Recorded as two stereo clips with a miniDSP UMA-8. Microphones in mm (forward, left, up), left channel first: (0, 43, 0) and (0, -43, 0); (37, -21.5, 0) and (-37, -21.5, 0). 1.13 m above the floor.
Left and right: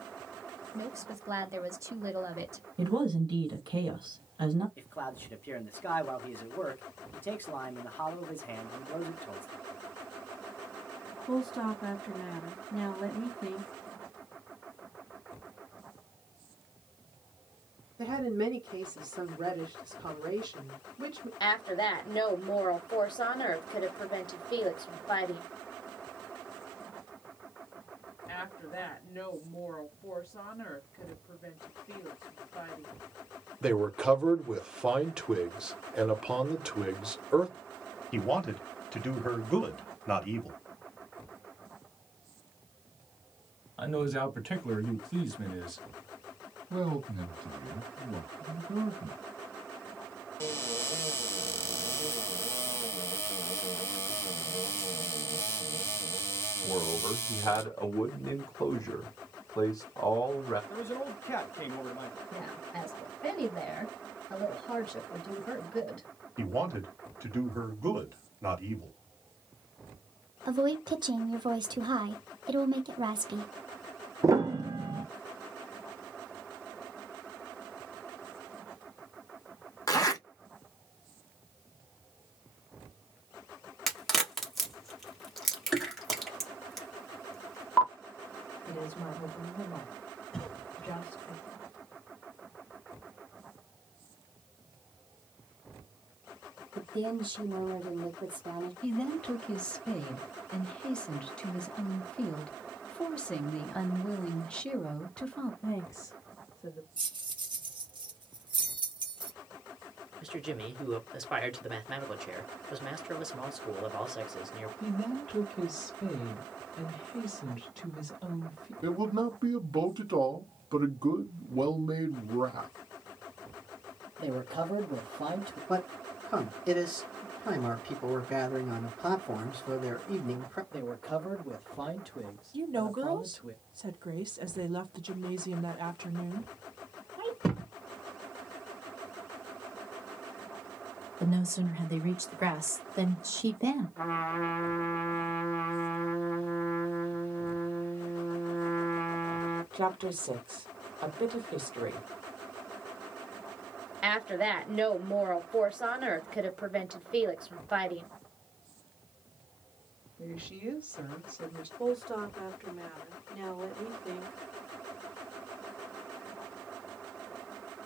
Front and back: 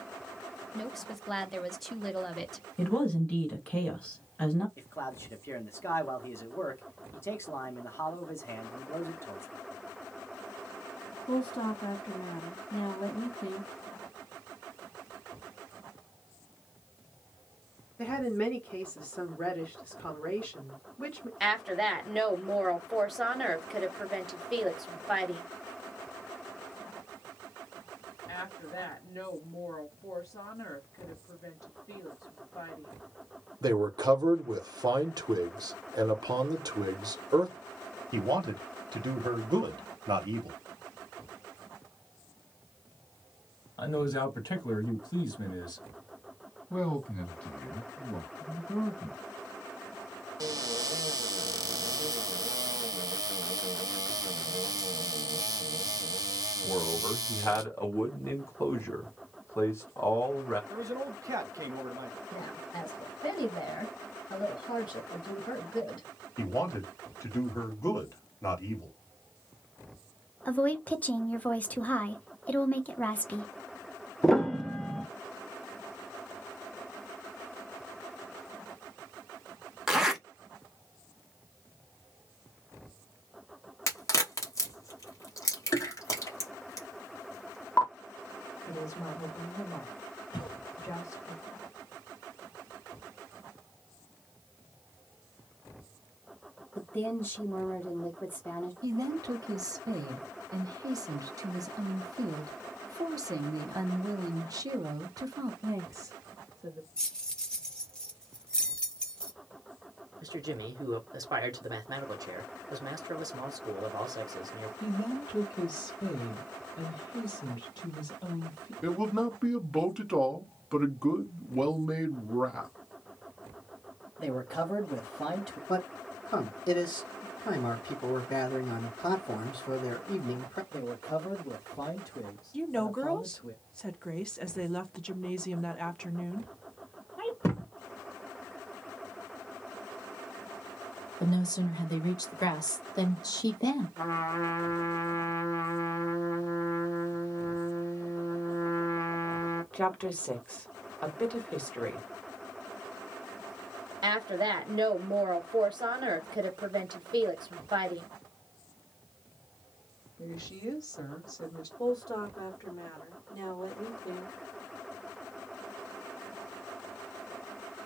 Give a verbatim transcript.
Noakes was glad there was too little of it. It was indeed a chaos, as not- If clouds should appear in the sky while he is at work, he takes lime in the hollow of his hand and blows it towards them. Full stop after matter. Now let me think. They had in many cases some reddish discoloration, which... After that, no moral force on earth could have prevented Felix from fighting. After that, no moral force on earth could have prevented Felix from fighting. They were covered with fine twigs, and upon the twigs, earth. He wanted to do her good, not evil. I knows how particular you policeman is. Well, then, dear, welcome to the garden. Moreover, he had a wooden enclosure placed all around. There was an old cat came over to my... Now, as for Fanny there, a little hardship would do her good. He wanted to do her good, not evil. Avoid pitching your voice too high. It will make it raspy. Then she murmured in liquid Spanish. He then took his spade and hastened to his own field, forcing the unwilling Shiro to follow. Thanks, said the... Mister Jimmy, who aspired to the mathematical chair, was master of a small school of all sexes near... He then took his spade and hastened to his own field. It will not be a boat at all, but a good, well-made raft. They were covered with fine... But... Come, it is time our people were gathering on platforms for their evening prep. They were covered with fine twigs. You know, girls, said Grace as they left the gymnasium that afternoon. But no sooner had they reached the grass than she ran. Chapter six. A bit of history. After that, no moral force on earth could have prevented Felix from fighting. There she is, sir, said Mister Full stop after matter. Now let me think.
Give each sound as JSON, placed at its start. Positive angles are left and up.
{"t": 0.7, "sound": "a woman speaking", "azimuth_deg": -85, "distance_m": 0.6}
{"t": 2.8, "sound": "a woman speaking", "azimuth_deg": -75, "distance_m": 1.2}
{"t": 4.8, "sound": "a man speaking", "azimuth_deg": 35, "distance_m": 0.7}
{"t": 11.3, "sound": "a woman speaking", "azimuth_deg": 5, "distance_m": 1.3}
{"t": 18.0, "sound": "a woman speaking", "azimuth_deg": -70, "distance_m": 0.8}
{"t": 21.4, "sound": "a woman speaking", "azimuth_deg": 95, "distance_m": 0.8}
{"t": 28.3, "sound": "a woman speaking", "azimuth_deg": 35, "distance_m": 1.0}
{"t": 33.6, "sound": "a man speaking", "azimuth_deg": -170, "distance_m": 0.6}
{"t": 38.1, "sound": "a man speaking", "azimuth_deg": 170, "distance_m": 0.6}
{"t": 43.8, "sound": "a man speaking", "azimuth_deg": 0, "distance_m": 1.3}
{"t": 46.7, "sound": "a man speaking", "azimuth_deg": -70, "distance_m": 1.3}
{"t": 50.4, "sound": "a cupboard door", "azimuth_deg": 150, "distance_m": 0.5}
{"t": 56.6, "sound": "a man speaking", "azimuth_deg": 50, "distance_m": 1.0}
{"t": 60.7, "sound": "a man speaking", "azimuth_deg": 145, "distance_m": 0.6}
{"t": 62.3, "sound": "a woman speaking", "azimuth_deg": 5, "distance_m": 1.3}
{"t": 66.4, "sound": "a man speaking", "azimuth_deg": -40, "distance_m": 1.2}
{"t": 70.5, "sound": "a woman speaking", "azimuth_deg": -70, "distance_m": 0.6}
{"t": 74.2, "sound": "a piano", "azimuth_deg": -80, "distance_m": 0.5}
{"t": 79.9, "sound": "a zipper", "azimuth_deg": 95, "distance_m": 0.6}
{"t": 83.9, "sound": "a crack", "azimuth_deg": 0, "distance_m": 0.9}
{"t": 88.7, "sound": "a woman speaking", "azimuth_deg": 25, "distance_m": 0.9}
{"t": 90.3, "sound": "a cough", "azimuth_deg": 10, "distance_m": 0.9}
{"t": 96.8, "sound": "a woman speaking", "azimuth_deg": -65, "distance_m": 1.1}
{"t": 98.8, "sound": "a woman speaking", "azimuth_deg": 165, "distance_m": 0.7}
{"t": 105.6, "sound": "a woman speaking", "azimuth_deg": 135, "distance_m": 0.6}
{"t": 107.0, "sound": "keys jangling", "azimuth_deg": -80, "distance_m": 0.8}
{"t": 110.2, "sound": "a man speaking", "azimuth_deg": -170, "distance_m": 0.7}
{"t": 114.8, "sound": "a woman speaking", "azimuth_deg": 5, "distance_m": 1.1}
{"t": 118.8, "sound": "a man speaking", "azimuth_deg": -100, "distance_m": 1.0}
{"t": 124.2, "sound": "a man speaking", "azimuth_deg": -95, "distance_m": 0.9}
{"t": 125.7, "sound": "a man speaking", "azimuth_deg": -5, "distance_m": 1.1}
{"t": 130.7, "sound": "a man speaking", "azimuth_deg": -5, "distance_m": 0.6}
{"t": 132.5, "sound": "a woman speaking", "azimuth_deg": -80, "distance_m": 0.6}
{"t": 137.4, "sound": "a thud", "azimuth_deg": 10, "distance_m": 0.9}
{"t": 141.2, "sound": "a woman speaking", "azimuth_deg": -35, "distance_m": 0.9}
{"t": 144.0, "sound": "a trumpet", "azimuth_deg": 30, "distance_m": 0.7}
{"t": 149.7, "sound": "a woman speaking", "azimuth_deg": -75, "distance_m": 0.9}
{"t": 154.0, "sound": "a woman speaking", "azimuth_deg": -170, "distance_m": 0.8}
{"t": 160.2, "sound": "a woman speaking", "azimuth_deg": -20, "distance_m": 1.1}
{"t": 161.8, "sound": "a woman speaking", "azimuth_deg": -5, "distance_m": 1.0}